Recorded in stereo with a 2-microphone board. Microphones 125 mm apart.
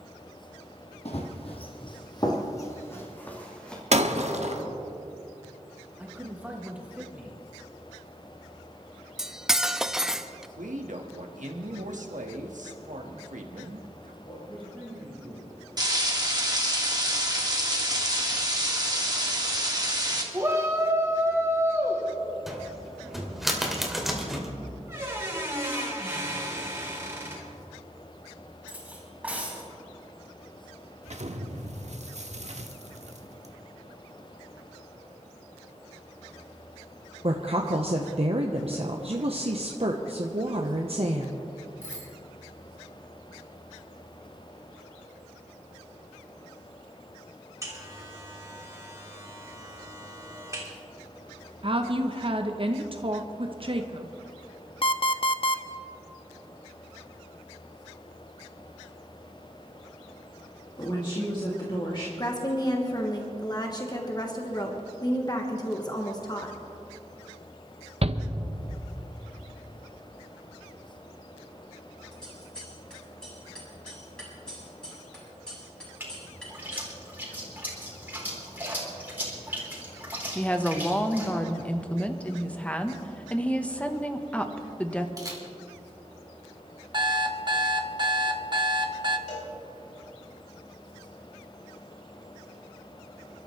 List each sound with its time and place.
1.1 s running footsteps: 60° left (ahead or behind), 2 m; by 3.8 s 5° left (ahead or behind), 3 m
3.9 s breaking glass: 60° right (ahead or behind), 1.0 m
6.0 s a man speaking: 10° right (ahead or behind), 2 m
9.2 s cutlery clinking: 5° right (ahead or behind), 0.5 m
10.6 s a man speaking: 90° right, 1.7 m
14.2 s a man speaking: 50° left (ahead or behind), 5 m
15.8 s frying: 30° right (ahead or behind), 1.9 m
20.3 s a shout: 25° right (ahead or behind), 3 m
22.5 s a cupboard door: centre (ahead or behind), 2.5 m
24.9 s a squeak: 20° right (ahead or behind), 3.5 m
28.7 s cutlery clinking: 10° right (ahead or behind), 5.5 m
31.0 s an explosion: 65° right (ahead or behind), 1.1 m
37.2 s a woman speaking: 50° right (ahead or behind), 1.0 m
41.8 s a bicycle bell: 70° left (ahead or behind), 6 m
47.6 s a buzzer: 25° right (ahead or behind), 3.5 m
51.6 s a woman speaking: 45° right (ahead or behind), 0.9 m
54.8 s an alarm clock: 45° left (ahead or behind), 0.7 m
60.8 s a woman speaking: 35° left (ahead or behind), 2.5 m
62.2 s a woman speaking: 30° left (ahead or behind), 1.3 m
68.0 s a shout: 55° right (ahead or behind), 1.0 m
72.1 s scissors: 5° left (ahead or behind), 6 m
76.0 s a splash: 15° right (ahead or behind), 4 m
80.3 s a woman speaking: 10° left (ahead or behind), 1.1 m
85.2 s a camera shutter: 30° right (ahead or behind), 2.5 m
86.9 s an alarm clock: 40° right (ahead or behind), 1.0 m
89.3 s a cowbell: 75° left (ahead or behind), 5 m